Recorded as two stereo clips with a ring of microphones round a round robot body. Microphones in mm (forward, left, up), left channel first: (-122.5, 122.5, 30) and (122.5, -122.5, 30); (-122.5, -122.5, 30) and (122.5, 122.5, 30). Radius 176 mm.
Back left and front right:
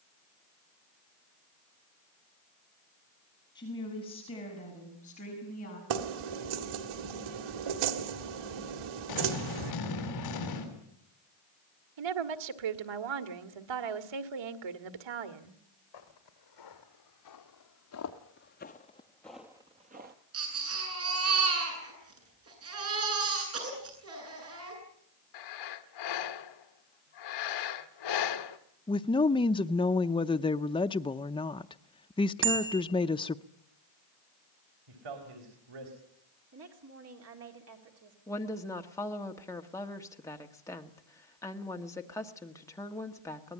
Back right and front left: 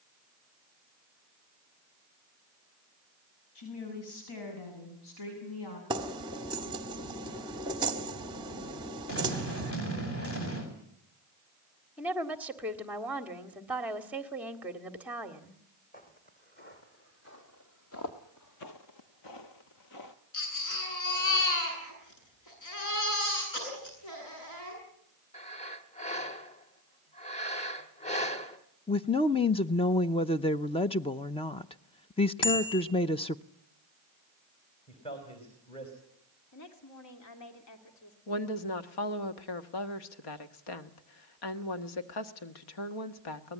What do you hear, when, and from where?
3.5 s a woman speaking: 145° right, 5.5 m; by 5.8 s 160° right, 7 m
5.9 s keys jangling: 35° right, 1.6 m
9.1 s an explosion: 175° left, 6 m
12.0 s a woman speaking: 40° right, 1.8 m
15.9 s footsteps: 155° left, 3 m; by 20.2 s 100° right, 1.5 m
20.3 s a baby crying: 95° right, 9 m
25.3 s breathing: 150° left, 1.3 m
28.9 s a woman speaking: 175° right, 0.6 m
32.4 s a bicycle bell: 100° right, 4 m
34.9 s a man speaking: 60° right, 4 m
36.5 s a woman speaking: 95° right, 2.5 m
38.3 s a woman speaking: 145° right, 1.6 m